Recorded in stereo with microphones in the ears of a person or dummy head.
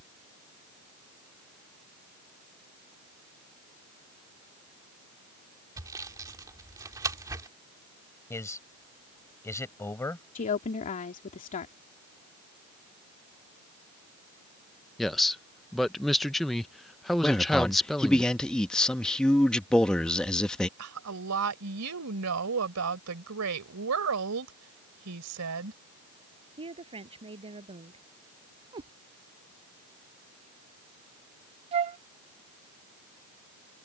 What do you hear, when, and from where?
5.8 s sawing: 15° right (ahead or behind)
8.3 s a man speaking: 15° left (ahead or behind)
10.3 s a woman speaking: 45° left (ahead or behind)
15.0 s a man speaking: 5° left (ahead or behind)
17.2 s a man speaking: 5° left (ahead or behind)
20.8 s a woman speaking: 85° right
26.6 s a woman speaking: 30° right (ahead or behind)
28.7 s a cat meowing: 25° right (ahead or behind)
31.7 s a flute: 35° right (ahead or behind)